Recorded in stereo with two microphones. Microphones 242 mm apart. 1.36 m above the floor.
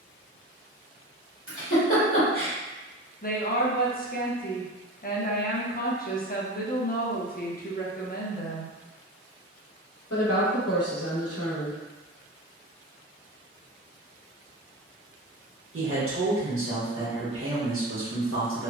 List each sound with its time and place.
1.5 s a giggle: 55° left (ahead or behind), 1.2 m
3.2 s a woman speaking: 35° left (ahead or behind), 0.6 m
10.1 s a woman speaking: 75° left (ahead or behind), 1.1 m
15.7 s a man speaking: 60° right (ahead or behind), 1.1 m